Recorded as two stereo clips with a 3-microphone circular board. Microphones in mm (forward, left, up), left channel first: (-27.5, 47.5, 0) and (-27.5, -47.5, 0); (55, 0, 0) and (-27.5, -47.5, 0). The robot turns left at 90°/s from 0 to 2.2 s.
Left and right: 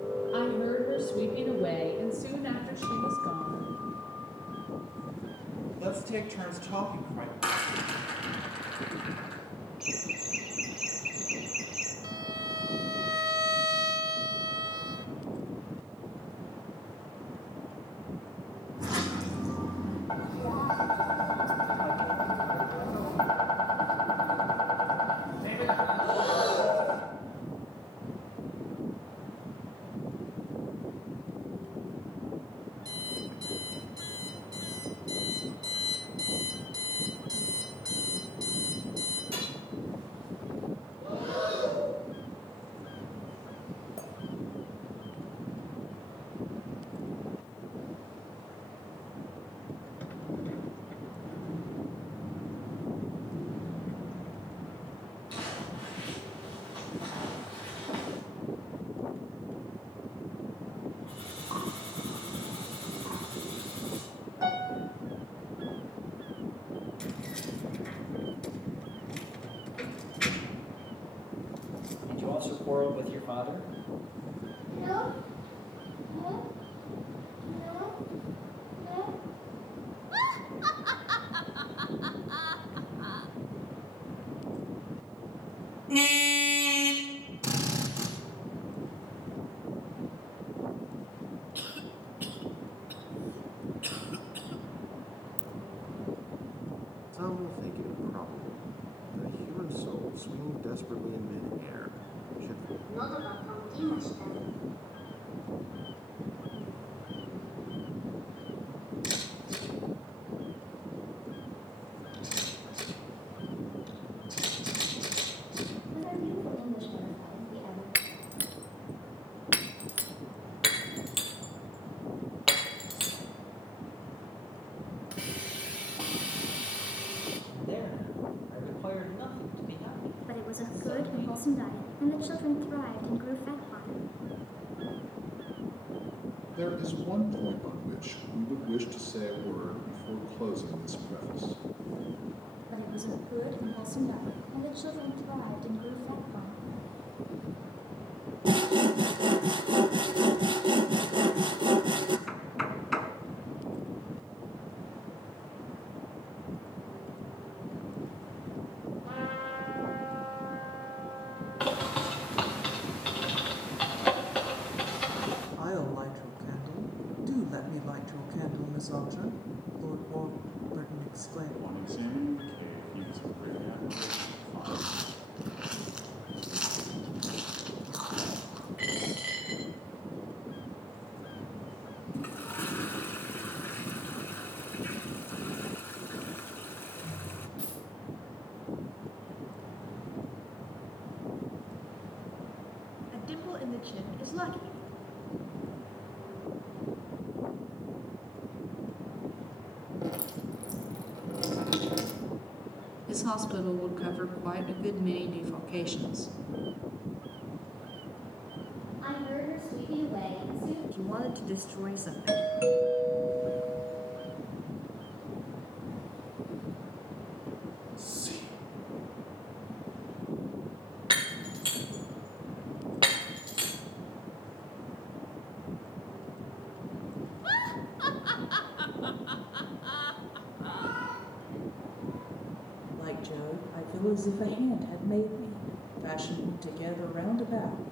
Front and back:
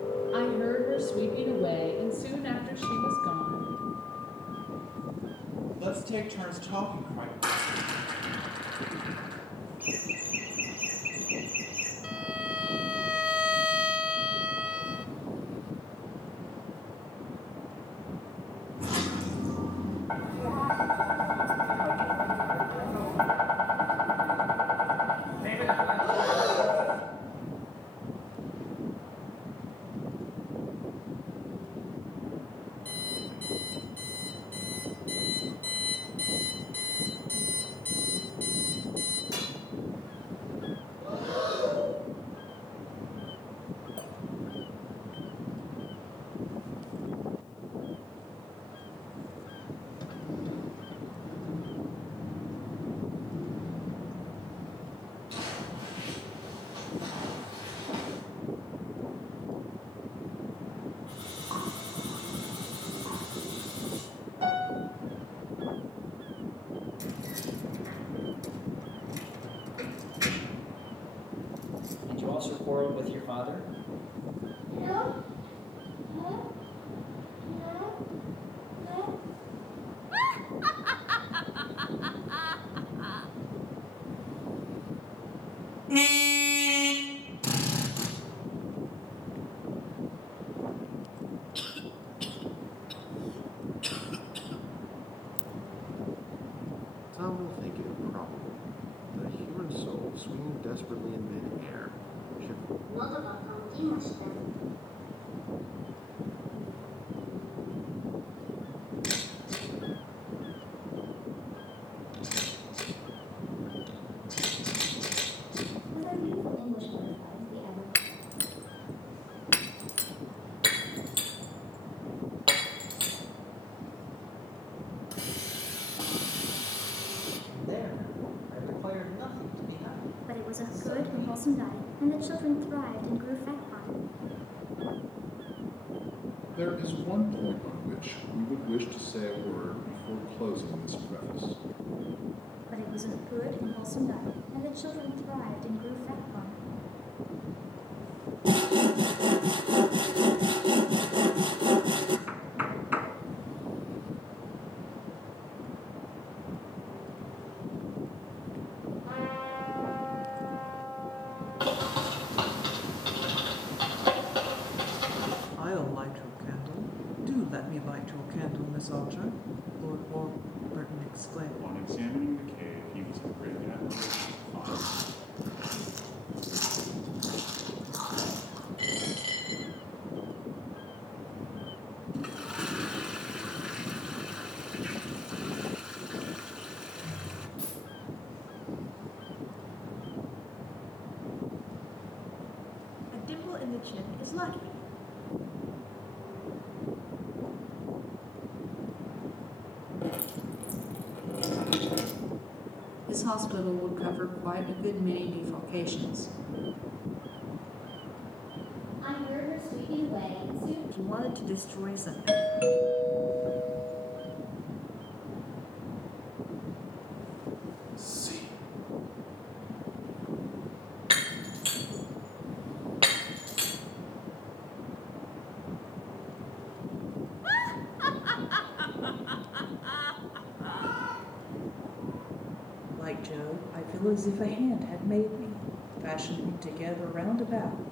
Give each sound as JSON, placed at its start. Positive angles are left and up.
{"t": 0.3, "sound": "a woman speaking", "azimuth_deg": 135, "distance_m": 2.0}
{"t": 2.8, "sound": "a guitar", "azimuth_deg": -40, "distance_m": 1.1}
{"t": 5.8, "sound": "a woman speaking", "azimuth_deg": -150, "distance_m": 3.0}
{"t": 7.4, "sound": "a rattle", "azimuth_deg": -175, "distance_m": 4.0}
{"t": 9.8, "sound": "laughter", "azimuth_deg": -160, "distance_m": 1.1}
{"t": 12.0, "sound": "a violin", "azimuth_deg": -75, "distance_m": 0.6}
{"t": 18.8, "sound": "a splash", "azimuth_deg": -135, "distance_m": 8.5}
{"t": 20.1, "sound": "tapping", "azimuth_deg": 140, "distance_m": 3.0}
{"t": 26.0, "sound": "breathing", "azimuth_deg": 105, "distance_m": 2.5}
{"t": 32.9, "sound": "an alarm clock", "azimuth_deg": -40, "distance_m": 3.0}
{"t": 39.3, "sound": "hammering", "azimuth_deg": -105, "distance_m": 4.5}
{"t": 41.0, "sound": "breathing", "azimuth_deg": -115, "distance_m": 5.5}
{"t": 44.0, "sound": "a clink", "azimuth_deg": -140, "distance_m": 1.4}
{"t": 50.0, "sound": "a sliding door", "azimuth_deg": 20, "distance_m": 2.0}
{"t": 55.3, "sound": "crumpling", "azimuth_deg": -130, "distance_m": 8.5}
{"t": 61.1, "sound": "cutlery clinking", "azimuth_deg": -110, "distance_m": 8.0}
{"t": 64.4, "sound": "a piano", "azimuth_deg": -145, "distance_m": 5.5}
{"t": 67.0, "sound": "keys jangling", "azimuth_deg": 170, "distance_m": 1.8}
{"t": 72.1, "sound": "a man speaking", "azimuth_deg": -160, "distance_m": 3.5}
{"t": 74.7, "sound": "a child speaking", "azimuth_deg": -130, "distance_m": 3.0}
{"t": 80.1, "sound": "a giggle", "azimuth_deg": -90, "distance_m": 0.6}
{"t": 85.9, "sound": "a car horn", "azimuth_deg": -85, "distance_m": 4.0}
{"t": 87.4, "sound": "a drill", "azimuth_deg": -30, "distance_m": 2.5}
{"t": 91.5, "sound": "a cough", "azimuth_deg": -45, "distance_m": 1.6}
{"t": 95.4, "sound": "a ringtone", "azimuth_deg": -150, "distance_m": 0.6}
{"t": 97.1, "sound": "a man speaking", "azimuth_deg": -100, "distance_m": 1.1}
{"t": 102.8, "sound": "a woman speaking", "azimuth_deg": -170, "distance_m": 6.0}
{"t": 109.0, "sound": "a camera shutter", "azimuth_deg": -50, "distance_m": 3.0}
{"t": 115.9, "sound": "a woman speaking", "azimuth_deg": -135, "distance_m": 8.0}
{"t": 118.0, "sound": "breaking glass", "azimuth_deg": -30, "distance_m": 0.6}
{"t": 120.6, "sound": "breaking glass", "azimuth_deg": 180, "distance_m": 2.5}
{"t": 125.1, "sound": "a hiss", "azimuth_deg": -15, "distance_m": 2.5}
{"t": 127.5, "sound": "a man speaking", "azimuth_deg": 160, "distance_m": 4.0}
{"t": 130.3, "sound": "a woman speaking", "azimuth_deg": 155, "distance_m": 1.9}
{"t": 136.6, "sound": "a man speaking", "azimuth_deg": -40, "distance_m": 3.0}
{"t": 142.7, "sound": "a woman speaking", "azimuth_deg": -95, "distance_m": 2.5}
{"t": 148.4, "sound": "sawing", "azimuth_deg": -120, "distance_m": 0.7}
{"t": 152.3, "sound": "knocking", "azimuth_deg": 180, "distance_m": 1.2}
{"t": 159.1, "sound": "a trumpet", "azimuth_deg": -110, "distance_m": 4.5}
{"t": 161.6, "sound": "a bird", "azimuth_deg": 175, "distance_m": 3.0}
{"t": 165.6, "sound": "a woman speaking", "azimuth_deg": -80, "distance_m": 1.6}
{"t": 171.6, "sound": "a man speaking", "azimuth_deg": -75, "distance_m": 3.5}
{"t": 173.9, "sound": "chewing", "azimuth_deg": -165, "distance_m": 1.8}
{"t": 178.8, "sound": "a dropped coin", "azimuth_deg": -165, "distance_m": 2.5}
{"t": 182.1, "sound": "a toilet flushing", "azimuth_deg": 135, "distance_m": 1.0}
{"t": 187.6, "sound": "a dropped coin", "azimuth_deg": -130, "distance_m": 5.5}
{"t": 193.1, "sound": "a woman speaking", "azimuth_deg": -25, "distance_m": 1.7}
{"t": 200.0, "sound": "dripping", "azimuth_deg": -40, "distance_m": 1.8}
{"t": 203.1, "sound": "a woman speaking", "azimuth_deg": -170, "distance_m": 1.8}
{"t": 209.0, "sound": "a woman speaking", "azimuth_deg": -120, "distance_m": 8.0}
{"t": 210.9, "sound": "a woman speaking", "azimuth_deg": -30, "distance_m": 1.5}
{"t": 212.3, "sound": "a doorbell", "azimuth_deg": -110, "distance_m": 1.9}
{"t": 218.0, "sound": "whispering", "azimuth_deg": -105, "distance_m": 5.0}
{"t": 221.1, "sound": "breaking glass", "azimuth_deg": -125, "distance_m": 5.0}
{"t": 227.4, "sound": "a giggle", "azimuth_deg": 85, "distance_m": 0.6}
{"t": 230.6, "sound": "a cat meowing", "azimuth_deg": -120, "distance_m": 4.5}
{"t": 233.0, "sound": "a woman speaking", "azimuth_deg": 130, "distance_m": 2.5}